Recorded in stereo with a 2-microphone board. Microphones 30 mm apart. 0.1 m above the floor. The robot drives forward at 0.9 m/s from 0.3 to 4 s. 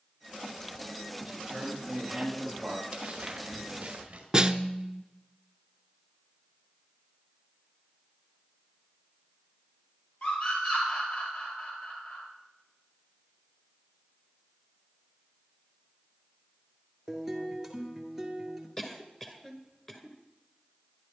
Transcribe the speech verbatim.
Turns from the hand in his bark.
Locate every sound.
1.2 s a man speaking: 5° right (ahead or behind), 8 m
2.9 s footsteps: 30° right (ahead or behind), 2.5 m; by 4.2 s 35° right (ahead or behind), 4 m
4.3 s a snare drum: 20° right (ahead or behind), 0.7 m
10.2 s a scream: 55° left (ahead or behind), 2.5 m
17.1 s a guitar: centre (ahead or behind), 1.9 m
18.8 s a cough: 15° left (ahead or behind), 1.7 m